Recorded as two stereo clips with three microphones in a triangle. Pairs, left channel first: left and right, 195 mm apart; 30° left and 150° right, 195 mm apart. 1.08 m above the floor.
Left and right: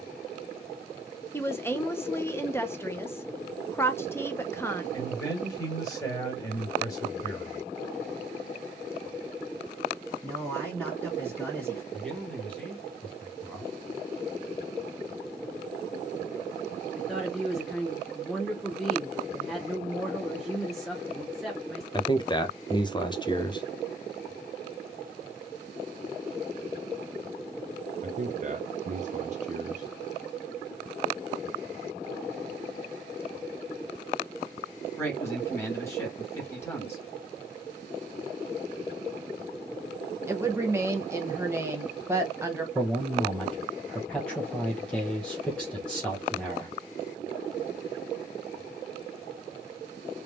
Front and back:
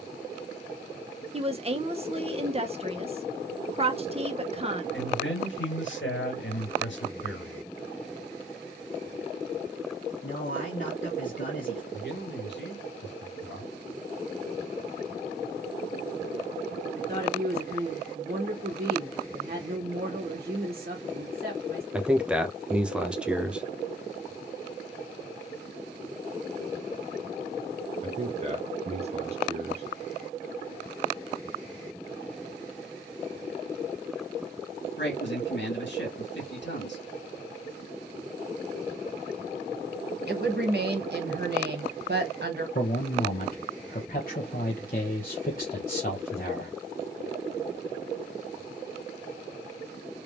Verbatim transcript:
He was aimlessly industrious, crotchety but kind. And then he was sad and impressive bearing. No, I knocked up his gun as he... Beginning easy. I thought of you as a kind of wonderful being that had no mortal or human suffering except my... I think that in these last years. I think that in these last years. Frank was in command of a ship of fifty tons. It would remain in her name, but under... For one moment, her petrified gaze fixed itself there.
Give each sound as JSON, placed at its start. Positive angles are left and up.
{"t": 1.3, "sound": "a woman speaking", "azimuth_deg": 165, "distance_m": 0.8}
{"t": 4.9, "sound": "a man speaking", "azimuth_deg": 15, "distance_m": 1.9}
{"t": 10.2, "sound": "a man speaking", "azimuth_deg": 10, "distance_m": 1.4}
{"t": 11.9, "sound": "a man speaking", "azimuth_deg": 5, "distance_m": 1.9}
{"t": 17.0, "sound": "a woman speaking", "azimuth_deg": 180, "distance_m": 1.0}
{"t": 21.9, "sound": "a man speaking", "azimuth_deg": 130, "distance_m": 0.7}
{"t": 28.0, "sound": "a man speaking", "azimuth_deg": -110, "distance_m": 0.5}
{"t": 35.0, "sound": "a man speaking", "azimuth_deg": 15, "distance_m": 2.0}
{"t": 40.3, "sound": "a woman speaking", "azimuth_deg": -165, "distance_m": 1.3}
{"t": 42.8, "sound": "a man speaking", "azimuth_deg": 5, "distance_m": 0.9}